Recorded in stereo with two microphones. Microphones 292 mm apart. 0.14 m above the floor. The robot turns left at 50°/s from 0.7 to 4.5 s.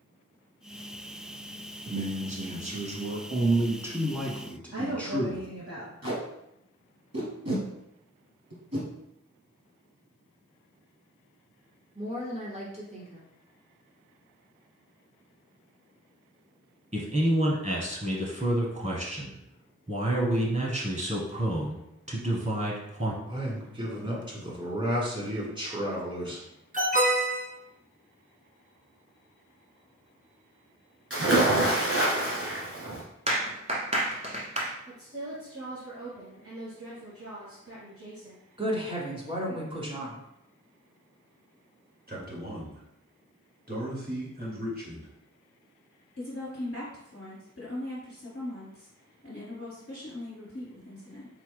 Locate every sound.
1.9 s a man speaking: 20° right (ahead or behind), 1.1 m; by 5.4 s 5° left (ahead or behind), 1.1 m
4.7 s a woman speaking: 60° right (ahead or behind), 2.0 m
6.0 s tape being pulled: 60° right (ahead or behind), 2 m
11.9 s a woman speaking: 25° right (ahead or behind), 1.1 m
16.9 s a man speaking: 25° right (ahead or behind), 1.1 m
23.3 s a man speaking: 15° right (ahead or behind), 1.2 m
26.7 s an alarm: 30° right (ahead or behind), 1.8 m
31.1 s a splash: 50° right (ahead or behind), 2.5 m
33.3 s a clap: 25° right (ahead or behind), 0.9 m
34.9 s a woman speaking: 55° right (ahead or behind), 1.8 m
38.6 s a woman speaking: 20° right (ahead or behind), 1.3 m
42.1 s a man speaking: 30° right (ahead or behind), 1.9 m
46.2 s a woman speaking: 45° left (ahead or behind), 1.7 m